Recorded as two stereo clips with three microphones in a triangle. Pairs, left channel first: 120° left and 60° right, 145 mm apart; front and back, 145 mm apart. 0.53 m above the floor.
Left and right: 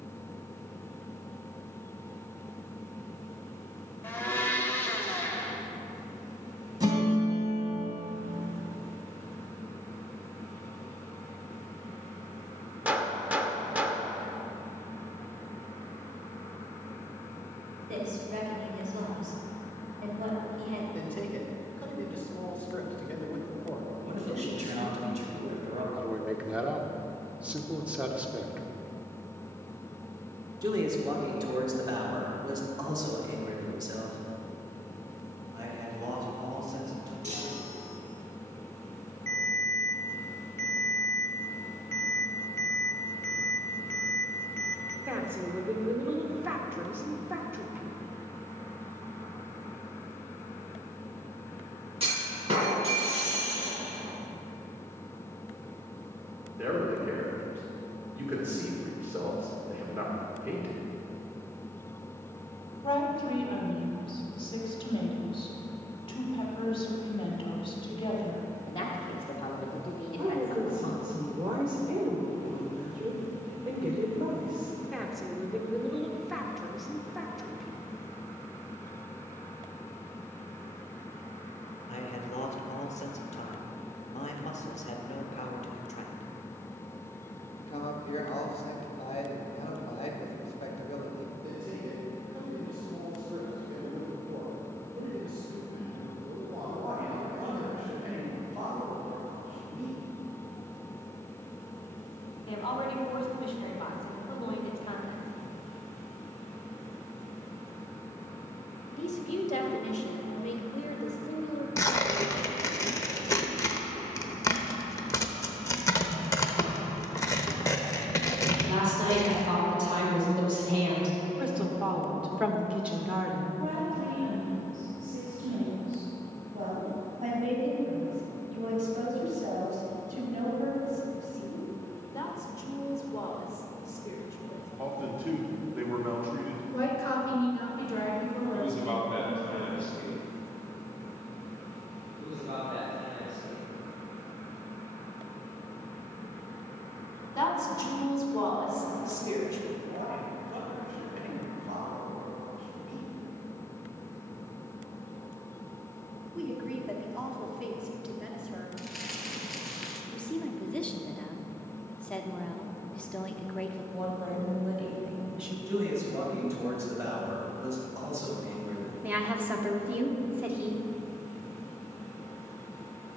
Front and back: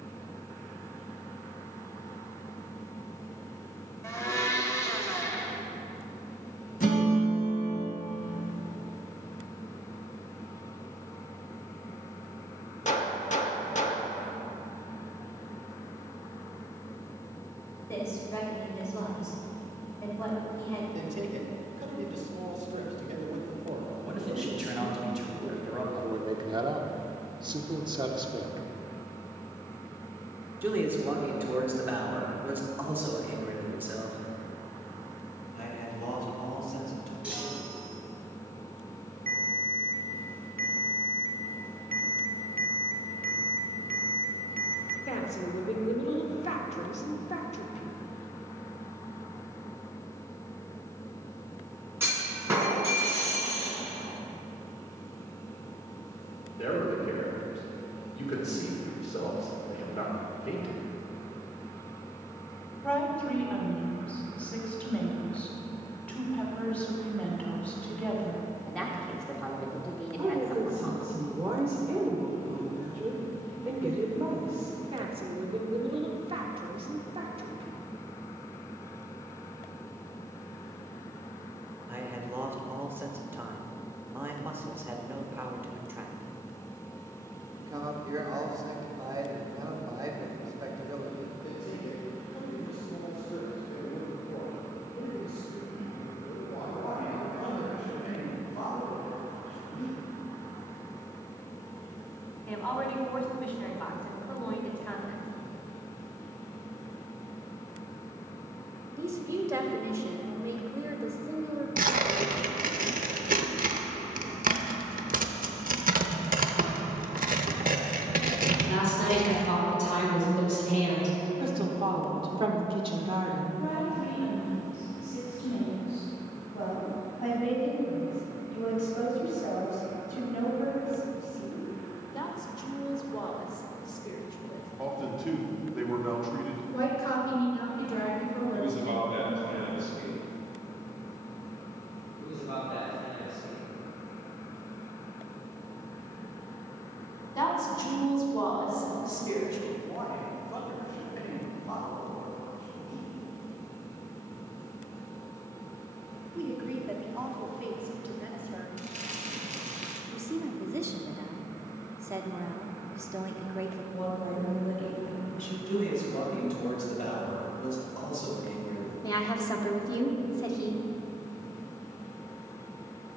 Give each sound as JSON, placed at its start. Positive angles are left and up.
{"t": 4.0, "sound": "a blender", "azimuth_deg": 55, "distance_m": 0.9}
{"t": 6.8, "sound": "a guitar", "azimuth_deg": 0, "distance_m": 2.5}
{"t": 12.8, "sound": "a gunshot", "azimuth_deg": 20, "distance_m": 0.8}
{"t": 17.9, "sound": "a woman speaking", "azimuth_deg": -70, "distance_m": 3.0}
{"t": 20.9, "sound": "a man speaking", "azimuth_deg": -165, "distance_m": 1.6}
{"t": 24.0, "sound": "a man speaking", "azimuth_deg": -95, "distance_m": 2.5}
{"t": 25.9, "sound": "a man speaking", "azimuth_deg": -135, "distance_m": 0.9}
{"t": 30.6, "sound": "a man speaking", "azimuth_deg": -110, "distance_m": 1.5}
{"t": 35.5, "sound": "a man speaking", "azimuth_deg": 0, "distance_m": 2.5}
{"t": 37.2, "sound": "a chime", "azimuth_deg": -100, "distance_m": 2.5}
{"t": 39.3, "sound": "a ringtone", "azimuth_deg": -170, "distance_m": 0.9}
{"t": 45.1, "sound": "a woman speaking", "azimuth_deg": 10, "distance_m": 1.2}
{"t": 52.0, "sound": "a clunk", "azimuth_deg": -105, "distance_m": 3.0}
{"t": 56.6, "sound": "a man speaking", "azimuth_deg": 10, "distance_m": 1.7}
{"t": 62.8, "sound": "a woman speaking", "azimuth_deg": 75, "distance_m": 1.5}
{"t": 68.7, "sound": "a woman speaking", "azimuth_deg": 85, "distance_m": 0.9}
{"t": 70.2, "sound": "a woman speaking", "azimuth_deg": -110, "distance_m": 1.4}
{"t": 74.9, "sound": "a woman speaking", "azimuth_deg": -150, "distance_m": 1.2}
{"t": 81.9, "sound": "a man speaking", "azimuth_deg": 110, "distance_m": 1.1}
{"t": 87.5, "sound": "a man speaking", "azimuth_deg": 125, "distance_m": 1.2}
{"t": 91.4, "sound": "a man speaking", "azimuth_deg": -15, "distance_m": 1.7}
{"t": 96.7, "sound": "a man speaking", "azimuth_deg": 10, "distance_m": 3.0}
{"t": 102.5, "sound": "a woman speaking", "azimuth_deg": 75, "distance_m": 1.6}
{"t": 109.0, "sound": "a woman speaking", "azimuth_deg": 115, "distance_m": 1.1}
{"t": 111.8, "sound": "tearing paper", "azimuth_deg": -175, "distance_m": 0.7}
{"t": 118.7, "sound": "a woman speaking", "azimuth_deg": -10, "distance_m": 3.0}
{"t": 121.4, "sound": "a woman speaking", "azimuth_deg": -140, "distance_m": 1.4}
{"t": 123.6, "sound": "a woman speaking", "azimuth_deg": -25, "distance_m": 3.0}
{"t": 126.5, "sound": "a woman speaking", "azimuth_deg": -30, "distance_m": 3.5}
{"t": 132.1, "sound": "a woman speaking", "azimuth_deg": 55, "distance_m": 1.7}
{"t": 134.8, "sound": "a man speaking", "azimuth_deg": -105, "distance_m": 1.3}
{"t": 136.7, "sound": "a woman speaking", "azimuth_deg": 55, "distance_m": 2.5}
{"t": 138.5, "sound": "a man speaking", "azimuth_deg": -165, "distance_m": 2.5}
{"t": 142.2, "sound": "a man speaking", "azimuth_deg": -10, "distance_m": 3.5}
{"t": 147.3, "sound": "a woman speaking", "azimuth_deg": 55, "distance_m": 2.0}
{"t": 149.8, "sound": "a man speaking", "azimuth_deg": -65, "distance_m": 3.0}
{"t": 156.3, "sound": "a woman speaking", "azimuth_deg": -130, "distance_m": 1.1}
{"t": 158.8, "sound": "crumpling", "azimuth_deg": -150, "distance_m": 1.5}
{"t": 160.1, "sound": "a woman speaking", "azimuth_deg": 180, "distance_m": 0.7}
{"t": 163.9, "sound": "a woman speaking", "azimuth_deg": 25, "distance_m": 2.5}
{"t": 165.7, "sound": "a man speaking", "azimuth_deg": 10, "distance_m": 3.0}
{"t": 169.0, "sound": "a woman speaking", "azimuth_deg": 0, "distance_m": 1.0}